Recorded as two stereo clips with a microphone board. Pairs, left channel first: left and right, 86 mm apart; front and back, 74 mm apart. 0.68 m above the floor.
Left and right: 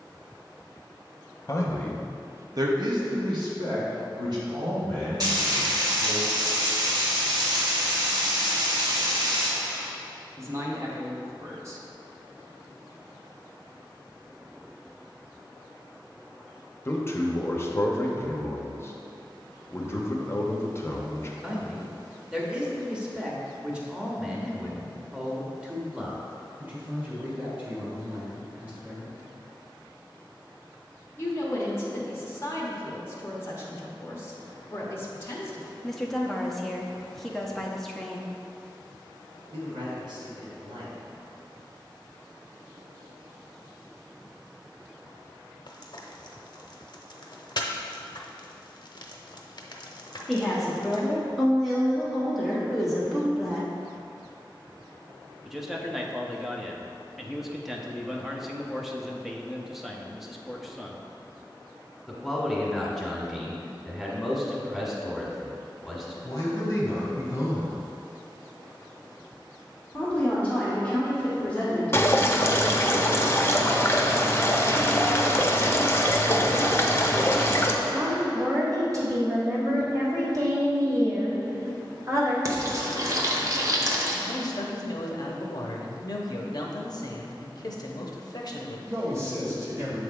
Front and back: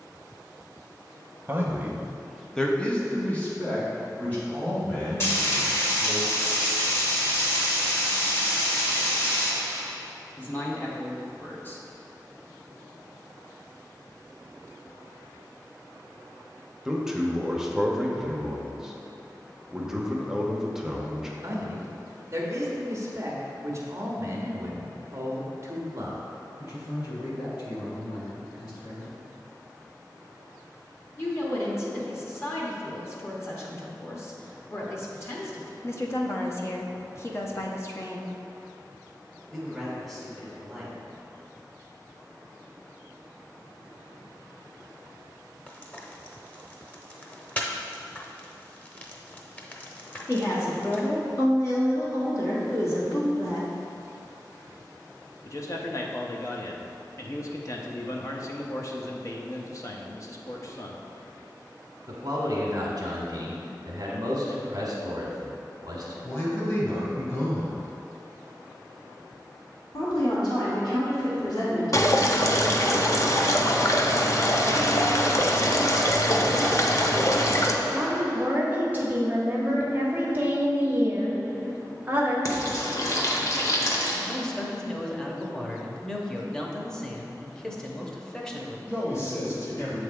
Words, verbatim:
Finally, there is the respect which all men hold. His mind echoed with words. The two are starving camels were driven out of the town which. Finally, there is the respect which all men and women hold to love. Haven't you found your way back to your own land? Asked Mary. You know what antipathy society feels towards such intercourse, or at least pretends to feel. Mister Dunbar is here. He goes by this train. We would rather be stupid and polite. He has a brother, only a little older, who is a bootblack. But just after nightfall they got in, and he was content to leave unharnessing the horses and baiting them to Simon, Missus Pork's son. The quality about John Dee that had most impressed Dorothy was... Why will they not be gone? Probably on time, the counterfeit presentment... Some are worthy to be remembered every day in the year. Others... Having stuck his nose out of the water, Pinocchio knelt on the sand and kissed him most affectionately. He always says to everyone...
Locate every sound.
1.5 s a man speaking: 125° left, 0.7 m; by 6.2 s 65° right, 4 m
5.2 s frying: 55° right, 2 m
10.4 s a man speaking: 55° right, 1.1 m
16.9 s a man speaking: 105° left, 0.7 m
21.4 s a man speaking: 165° right, 1.0 m
26.6 s a man speaking: 20° right, 1.9 m
31.2 s a woman speaking: 40° left, 1.0 m
35.8 s a woman speaking: 5° left, 0.7 m
39.5 s a man speaking: 90° right, 2.0 m
45.7 s frying: 70° left, 0.7 m
50.3 s a woman speaking: straight ahead, 1.6 m
55.5 s a man speaking: 5° right, 0.7 m
62.1 s a man speaking: straight behind, 1.2 m
66.2 s a man speaking: 40° left, 2 m
69.9 s a woman speaking: 20° left, 1.8 m
71.9 s dripping: 35° left, 0.5 m
77.8 s a woman speaking: 120° right, 1.3 m
82.5 s frying: 45° right, 0.8 m
84.2 s a man speaking: 80° left, 0.7 m
88.9 s a man speaking: 45° right, 1.8 m